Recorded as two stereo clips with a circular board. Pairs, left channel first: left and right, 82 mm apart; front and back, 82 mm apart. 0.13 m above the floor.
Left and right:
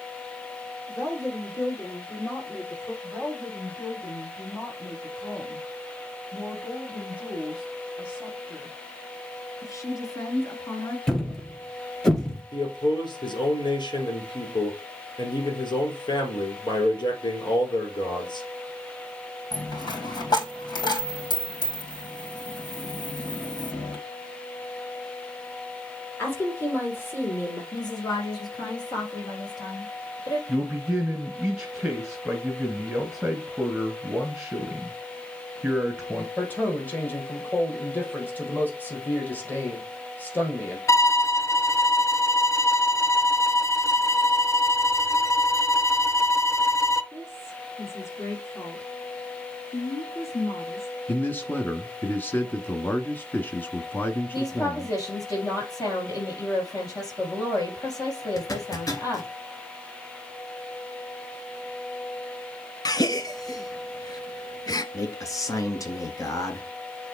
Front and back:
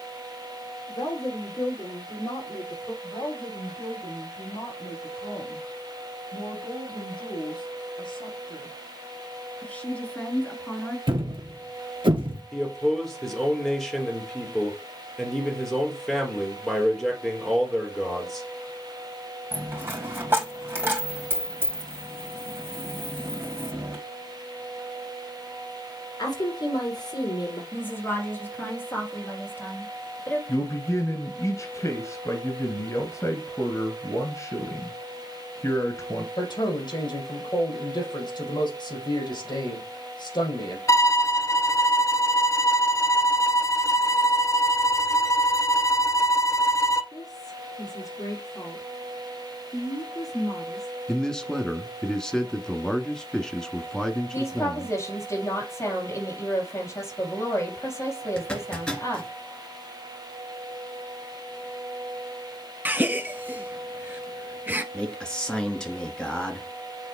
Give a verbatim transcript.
Velvet and gilding do not make a throne. Velvet and gilding do not make a throne, nor gold and jewels a scepter. If she descends upon our... He opposed his own nation and people, and even his own family, by rejecting all their gods. As Kim came on scene, Missus Rogers was crying softly by this time. You'll begin in each case by giving the outside porter one shilling. Here are twenty. Her tone, changing from cold indifference to the most severe disdain, stung me. This was his great fault. He was modest. In this letter, it is said that the largest fishes were five inches long. These propositions did not sound in the ear of Francesco Valori precisely as they sound to us. Make a sign to me, God.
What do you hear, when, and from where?
0.9 s a woman speaking: 35° left, 4.5 m
3.0 s a woman speaking: 15° left, 5 m
9.6 s a woman speaking: 70° left, 2 m
11.1 s a thud: 170° left, 1.2 m
12.5 s a man speaking: 90° left, 2.5 m
19.5 s a dropped coin: 120° left, 2.5 m
26.2 s a woman speaking: 30° left, 4 m
27.7 s a woman speaking: 65° left, 3 m
30.5 s a man speaking: 10° right, 1.3 m
36.4 s a man speaking: 25° left, 4.5 m
40.9 s a violin: 45° left, 0.7 m
47.1 s a woman speaking: 35° left, 2.5 m
51.1 s a man speaking: 80° left, 1.1 m
54.3 s a woman speaking: 55° left, 4 m
58.4 s a zipper: 75° left, 2 m
62.9 s a gasp: 115° left, 0.7 m
64.9 s a man speaking: 80° left, 1.9 m